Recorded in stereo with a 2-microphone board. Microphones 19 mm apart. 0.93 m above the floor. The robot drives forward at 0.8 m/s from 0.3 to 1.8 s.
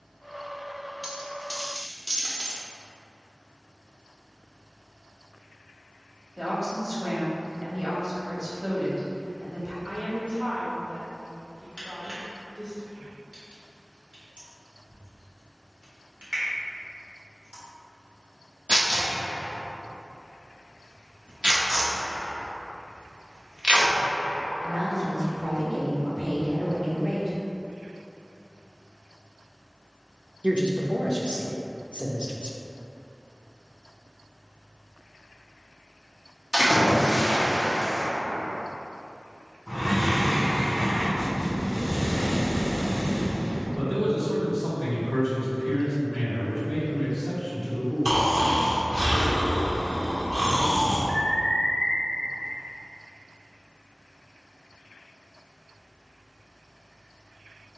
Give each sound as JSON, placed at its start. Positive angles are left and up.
{"t": 1.0, "sound": "a dropped coin", "side_deg": -30, "distance_m": 0.5}
{"t": 6.4, "sound": "a woman speaking", "side_deg": -55, "distance_m": 1.5}
{"t": 9.8, "sound": "a woman speaking", "side_deg": -70, "distance_m": 1.9}
{"t": 11.8, "sound": "crushing", "side_deg": -65, "distance_m": 1.6}
{"t": 18.7, "sound": "tearing paper", "side_deg": -55, "distance_m": 0.8}
{"t": 24.6, "sound": "a woman speaking", "side_deg": -40, "distance_m": 1.2}
{"t": 30.4, "sound": "a man speaking", "side_deg": -65, "distance_m": 0.6}
{"t": 36.5, "sound": "a splash", "side_deg": -35, "distance_m": 1.2}
{"t": 39.7, "sound": "breathing", "side_deg": -60, "distance_m": 1.1}
{"t": 43.8, "sound": "a man speaking", "side_deg": 0, "distance_m": 1.7}
{"t": 48.0, "sound": "snoring", "side_deg": 15, "distance_m": 1.1}
{"t": 51.1, "sound": "an alarm", "side_deg": 35, "distance_m": 0.8}